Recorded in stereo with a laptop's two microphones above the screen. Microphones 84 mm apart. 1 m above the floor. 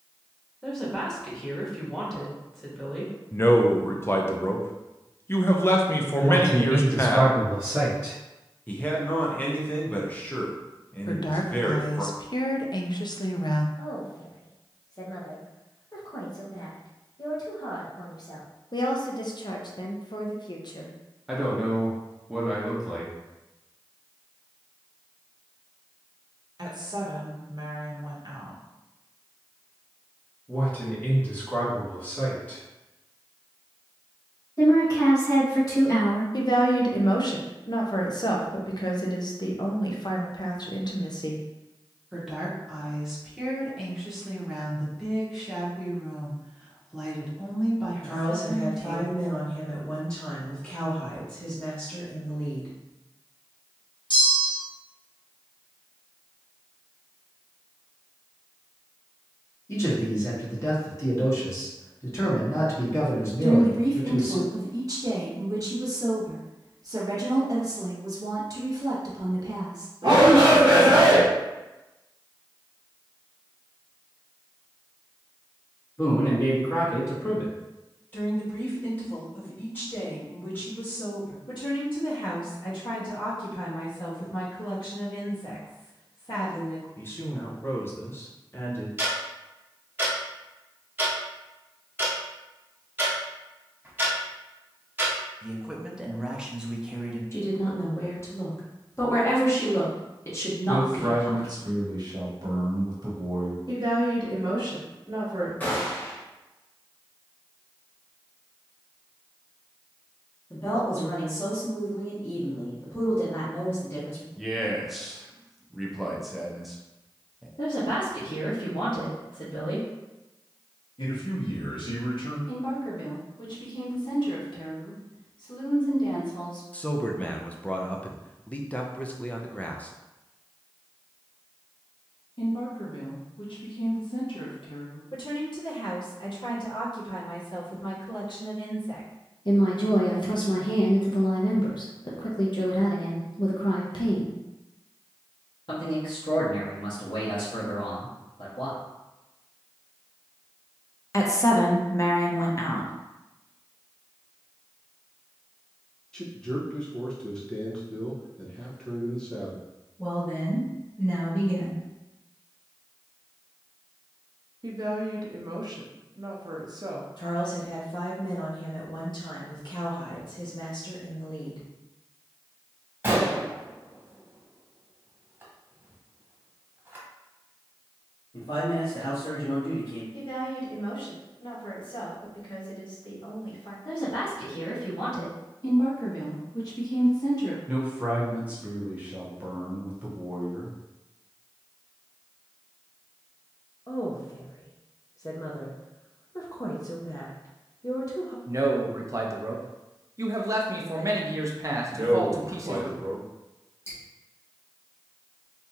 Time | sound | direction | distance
0.6 | a woman speaking | 5° left (ahead or behind) | 1.5 m
3.3 | a man speaking | 30° left (ahead or behind) | 0.6 m
6.2 | a man speaking | 30° right (ahead or behind) | 1.0 m
8.7 | a man speaking | 20° left (ahead or behind) | 0.6 m
11.1 | a woman speaking | 55° left (ahead or behind) | 0.5 m
13.8 | a woman speaking | 50° left (ahead or behind) | 1.2 m
18.7 | a woman speaking | 55° left (ahead or behind) | 0.6 m
21.3 | a man speaking | 5° right (ahead or behind) | 0.9 m
26.6 | a woman speaking | 55° right (ahead or behind) | 0.8 m
30.5 | a man speaking | 15° left (ahead or behind) | 1.3 m
34.6 | a woman speaking | 40° left (ahead or behind) | 1.6 m
36.3 | a woman speaking | 55° left (ahead or behind) | 0.7 m
42.1 | a woman speaking | 5° right (ahead or behind) | 0.9 m
48.0 | a woman speaking | 10° left (ahead or behind) | 1.2 m
54.1 | a bell | 65° left (ahead or behind) | 0.9 m
59.7 | a man speaking | 35° left (ahead or behind) | 1.6 m
63.4 | a woman speaking | 45° right (ahead or behind) | 1.1 m
70.0 | a shout | 65° right (ahead or behind) | 0.7 m
76.0 | a man speaking | 40° left (ahead or behind) | 1.8 m
78.1 | a woman speaking | 20° left (ahead or behind) | 2.0 m
81.5 | a woman speaking | 60° left (ahead or behind) | 1.3 m
87.0 | a woman speaking | 25° left (ahead or behind) | 0.8 m
89.0 | ticking | 25° right (ahead or behind) | 0.7 m
95.4 | a man speaking | 10° right (ahead or behind) | 0.8 m
97.3 | a woman speaking | 35° left (ahead or behind) | 1.0 m
100.7 | a man speaking | 50° right (ahead or behind) | 1.0 m
103.7 | a woman speaking | 55° right (ahead or behind) | 1.1 m
105.6 | a gunshot | 20° left (ahead or behind) | 1.1 m
110.5 | a woman speaking | 25° left (ahead or behind) | 1.0 m
114.4 | a man speaking | centre (ahead or behind) | 0.6 m
117.6 | a woman speaking | 70° left (ahead or behind) | 1.0 m
121.0 | a man speaking | 65° left (ahead or behind) | 1.2 m
122.5 | a woman speaking | 60° left (ahead or behind) | 1.2 m
126.7 | a man speaking | 15° left (ahead or behind) | 0.5 m
132.4 | a woman speaking | 80° left | 0.8 m
135.1 | a woman speaking | 65° left (ahead or behind) | 1.5 m
139.4 | a woman speaking | 60° left (ahead or behind) | 0.6 m
145.7 | a man speaking | 75° left (ahead or behind) | 1.2 m
151.1 | a woman speaking | 35° left (ahead or behind) | 0.5 m
156.1 | a man speaking | 10° left (ahead or behind) | 0.8 m
160.0 | a woman speaking | 20° left (ahead or behind) | 1.2 m
164.6 | a woman speaking | 50° right (ahead or behind) | 0.8 m
167.2 | a woman speaking | 60° left (ahead or behind) | 1.3 m
173.0 | a gunshot | 25° right (ahead or behind) | 1.3 m
178.3 | a man speaking | 70° left (ahead or behind) | 1.2 m
180.1 | a woman speaking | 70° left (ahead or behind) | 1.3 m
183.8 | a woman speaking | 50° left (ahead or behind) | 1.8 m
185.6 | a woman speaking | 45° left (ahead or behind) | 1.6 m
187.7 | a man speaking | 15° right (ahead or behind) | 0.8 m
193.9 | a woman speaking | 40° left (ahead or behind) | 0.6 m
198.5 | a man speaking | 40° right (ahead or behind) | 0.7 m
201.9 | a man speaking | 55° right (ahead or behind) | 1.2 m
203.9 | dripping | 30° left (ahead or behind) | 1.1 m